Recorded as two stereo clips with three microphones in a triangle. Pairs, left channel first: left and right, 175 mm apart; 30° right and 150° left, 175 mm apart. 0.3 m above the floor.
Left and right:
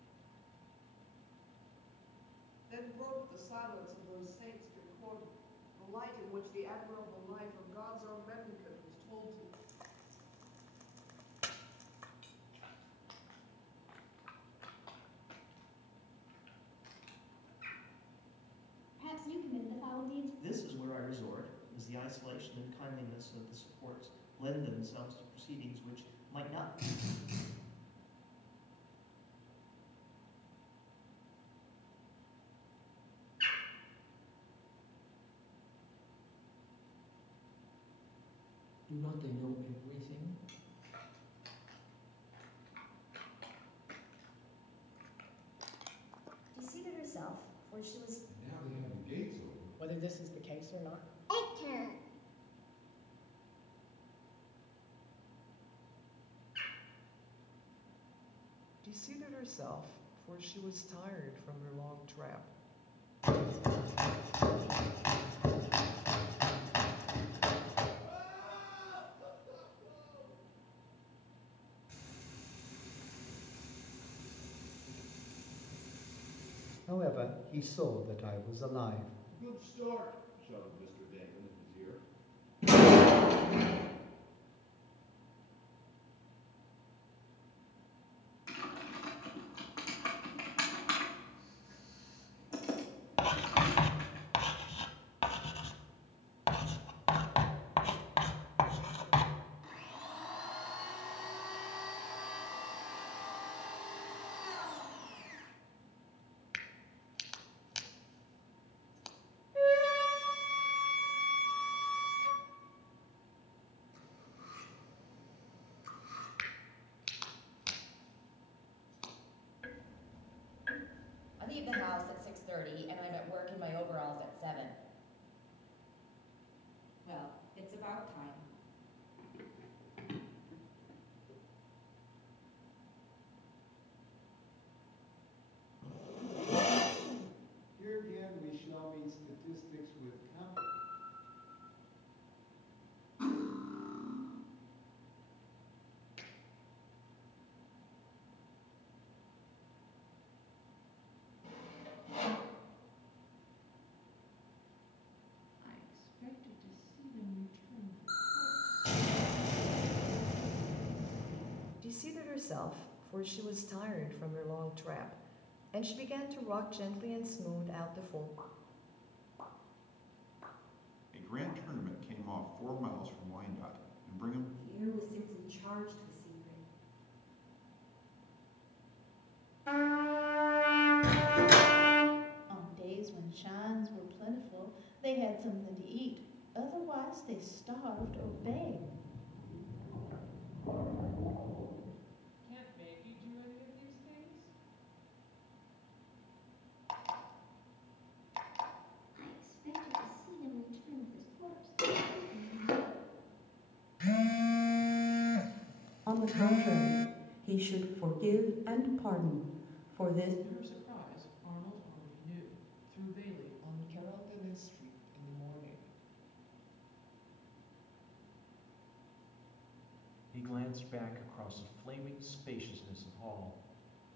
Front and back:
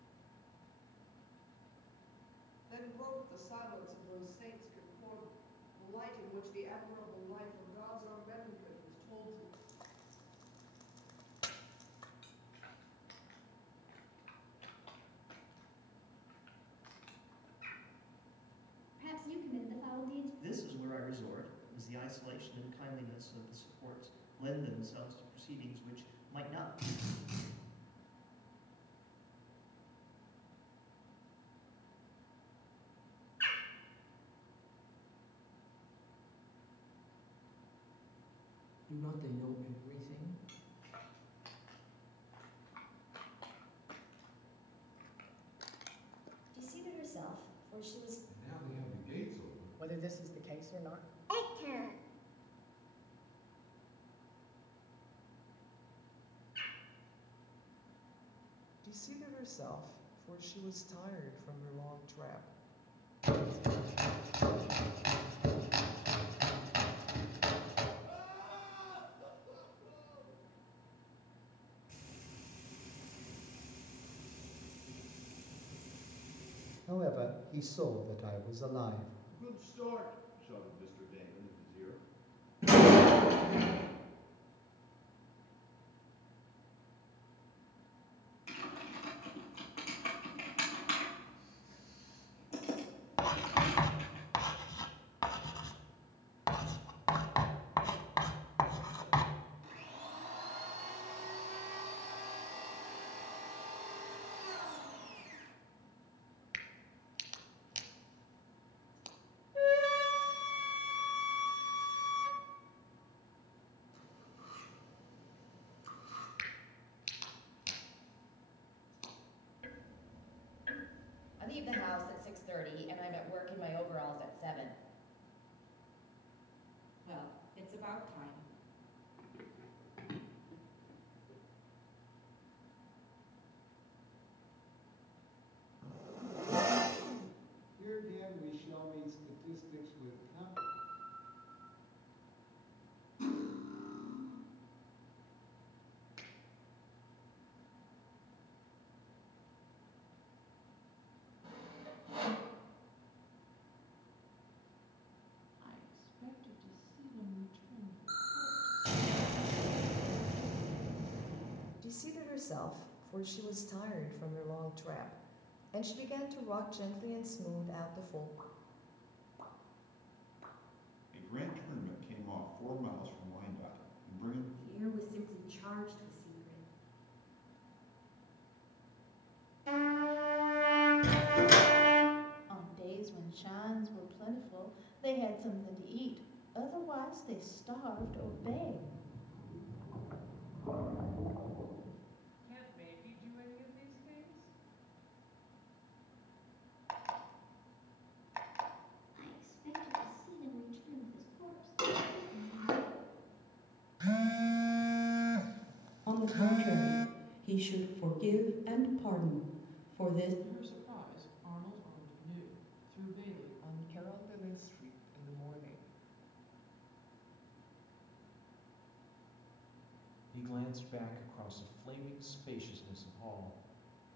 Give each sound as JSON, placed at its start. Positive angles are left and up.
{"t": 2.7, "sound": "a woman speaking", "azimuth_deg": -85, "distance_m": 1.9}
{"t": 9.5, "sound": "frying", "azimuth_deg": -35, "distance_m": 0.9}
{"t": 12.2, "sound": "footsteps", "azimuth_deg": -40, "distance_m": 1.8}
{"t": 17.6, "sound": "a bird", "azimuth_deg": 115, "distance_m": 1.5}
{"t": 19.0, "sound": "a woman speaking", "azimuth_deg": 135, "distance_m": 2.0}
{"t": 20.4, "sound": "a man speaking", "azimuth_deg": 130, "distance_m": 1.9}
{"t": 26.8, "sound": "a drill", "azimuth_deg": -115, "distance_m": 4.0}
{"t": 33.4, "sound": "a bird", "azimuth_deg": -105, "distance_m": 2.0}
{"t": 38.9, "sound": "a man speaking", "azimuth_deg": 40, "distance_m": 2.0}
{"t": 40.5, "sound": "footsteps", "azimuth_deg": -110, "distance_m": 3.5}
{"t": 46.5, "sound": "a woman speaking", "azimuth_deg": 160, "distance_m": 1.8}
{"t": 48.3, "sound": "a man speaking", "azimuth_deg": -100, "distance_m": 2.0}
{"t": 49.8, "sound": "a man speaking", "azimuth_deg": 95, "distance_m": 1.0}
{"t": 51.3, "sound": "a child speaking", "azimuth_deg": 90, "distance_m": 0.6}
{"t": 56.5, "sound": "a bird", "azimuth_deg": -5, "distance_m": 3.0}
{"t": 58.8, "sound": "a woman speaking", "azimuth_deg": -20, "distance_m": 0.9}
{"t": 63.2, "sound": "chopping", "azimuth_deg": 165, "distance_m": 1.1}
{"t": 68.0, "sound": "crying", "azimuth_deg": -155, "distance_m": 4.5}
{"t": 71.9, "sound": "frying", "azimuth_deg": 10, "distance_m": 4.5}
{"t": 76.9, "sound": "a man speaking", "azimuth_deg": 155, "distance_m": 1.1}
{"t": 79.3, "sound": "a man speaking", "azimuth_deg": -125, "distance_m": 4.0}
{"t": 82.6, "sound": "a door slam", "azimuth_deg": -140, "distance_m": 4.5}
{"t": 88.5, "sound": "typing on a keyboard", "azimuth_deg": 20, "distance_m": 3.5}
{"t": 93.2, "sound": "writing", "azimuth_deg": 35, "distance_m": 0.6}
{"t": 99.6, "sound": "a blender", "azimuth_deg": -175, "distance_m": 1.8}
{"t": 106.5, "sound": "a crack", "azimuth_deg": 180, "distance_m": 0.9}
{"t": 109.5, "sound": "a flute", "azimuth_deg": -5, "distance_m": 1.8}
{"t": 113.9, "sound": "cutlery clinking", "azimuth_deg": -90, "distance_m": 4.0}
{"t": 116.4, "sound": "a crack", "azimuth_deg": 5, "distance_m": 1.5}
{"t": 119.6, "sound": "ticking", "azimuth_deg": 175, "distance_m": 1.2}
{"t": 121.4, "sound": "a woman speaking", "azimuth_deg": -50, "distance_m": 1.3}
{"t": 127.0, "sound": "a woman speaking", "azimuth_deg": 120, "distance_m": 2.0}
{"t": 129.2, "sound": "running footsteps", "azimuth_deg": 55, "distance_m": 2.0}
{"t": 135.8, "sound": "a zipper", "azimuth_deg": 90, "distance_m": 0.6}
{"t": 137.8, "sound": "a man speaking", "azimuth_deg": 115, "distance_m": 2.5}
{"t": 140.6, "sound": "a piano", "azimuth_deg": -115, "distance_m": 0.8}
{"t": 143.2, "sound": "cutlery clinking", "azimuth_deg": 10, "distance_m": 1.9}
{"t": 146.2, "sound": "a finger snap", "azimuth_deg": -140, "distance_m": 3.0}
{"t": 151.4, "sound": "sawing", "azimuth_deg": 110, "distance_m": 1.6}
{"t": 155.6, "sound": "a woman speaking", "azimuth_deg": 95, "distance_m": 2.0}
{"t": 158.1, "sound": "an explosion", "azimuth_deg": 115, "distance_m": 1.3}
{"t": 161.8, "sound": "a woman speaking", "azimuth_deg": -20, "distance_m": 0.9}
{"t": 168.4, "sound": "a pop", "azimuth_deg": -175, "distance_m": 2.5}
{"t": 171.1, "sound": "a man speaking", "azimuth_deg": 5, "distance_m": 2.5}
{"t": 174.6, "sound": "a woman speaking", "azimuth_deg": -125, "distance_m": 3.0}
{"t": 179.7, "sound": "a trumpet", "azimuth_deg": 165, "distance_m": 1.7}
{"t": 181.0, "sound": "a dog barking", "azimuth_deg": -65, "distance_m": 1.2}
{"t": 182.5, "sound": "a woman speaking", "azimuth_deg": -75, "distance_m": 1.2}
{"t": 188.0, "sound": "a splash", "azimuth_deg": 60, "distance_m": 1.3}
{"t": 192.4, "sound": "a woman speaking", "azimuth_deg": -135, "distance_m": 1.9}
{"t": 196.9, "sound": "an alarm clock", "azimuth_deg": -135, "distance_m": 1.3}
{"t": 199.1, "sound": "a woman speaking", "azimuth_deg": -70, "distance_m": 3.0}
{"t": 201.8, "sound": "dishes clattering", "azimuth_deg": 90, "distance_m": 1.6}
{"t": 204.0, "sound": "a phone buzzing", "azimuth_deg": 90, "distance_m": 0.5}
{"t": 206.1, "sound": "a woman speaking", "azimuth_deg": -15, "distance_m": 1.5}
{"t": 210.4, "sound": "a woman speaking", "azimuth_deg": 100, "distance_m": 2.0}
{"t": 213.6, "sound": "a woman speaking", "azimuth_deg": -105, "distance_m": 1.5}
{"t": 220.3, "sound": "a man speaking", "azimuth_deg": 15, "distance_m": 1.4}